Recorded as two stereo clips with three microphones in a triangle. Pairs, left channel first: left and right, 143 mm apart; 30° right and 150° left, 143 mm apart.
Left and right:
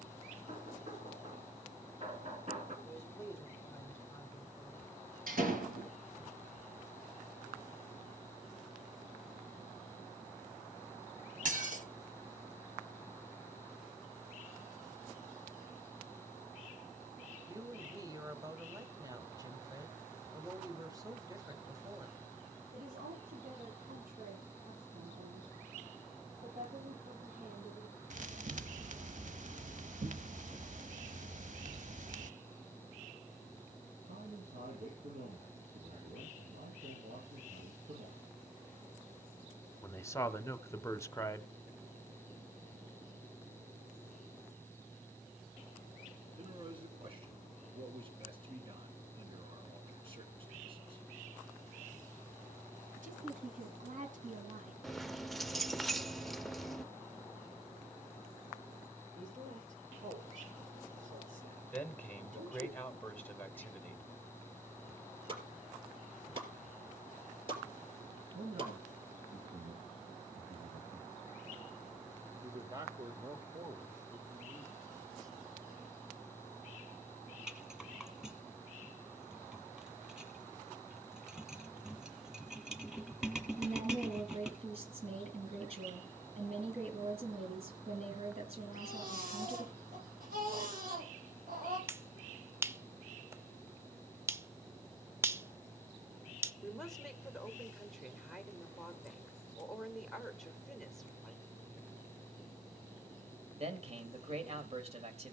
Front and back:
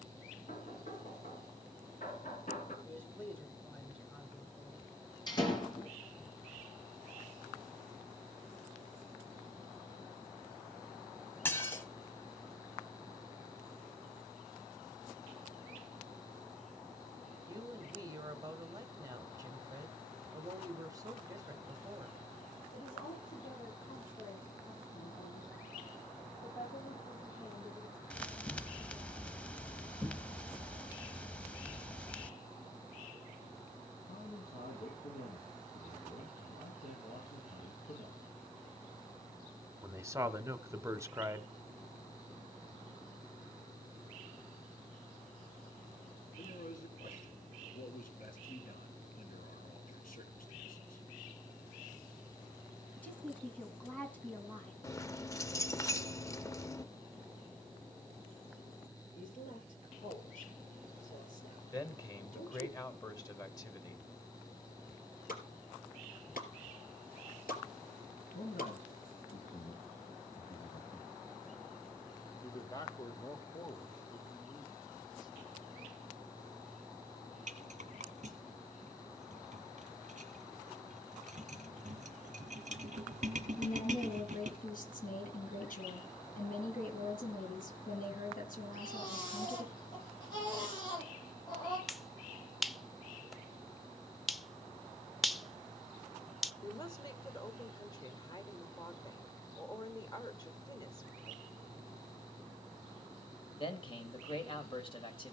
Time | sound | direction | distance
0.5 | knocking | 55° right | 4 m
2.9 | a man speaking | 35° left | 1.5 m
5.3 | a door slam | 90° right | 5 m
11.4 | dishes clattering | 105° right | 1.9 m
17.5 | a woman speaking | 150° right | 2.0 m
22.7 | a woman speaking | 80° right | 9.5 m
28.1 | a thud | 110° right | 1.0 m
34.0 | a man speaking | 60° right | 8.5 m
39.8 | a man speaking | 120° left | 1.0 m
46.4 | a man speaking | 40° right | 3.5 m
53.0 | a woman speaking | 110° right | 3.5 m
54.8 | keys jangling | 5° left | 0.5 m
59.1 | a woman speaking | 60° right | 7.5 m
61.7 | a man speaking | 20° left | 1.7 m
65.3 | a pop | 35° right | 3.5 m
68.3 | a man speaking | 60° right | 3.5 m
72.4 | a man speaking | 55° right | 1.3 m
77.5 | a rattle | 175° right | 1.8 m
83.6 | a woman speaking | 45° right | 4.5 m
88.7 | a baby crying | 85° right | 9 m
91.9 | a finger snap | 120° right | 0.6 m
96.6 | a woman speaking | 5° left | 1.6 m
103.6 | a man speaking | 70° right | 2 m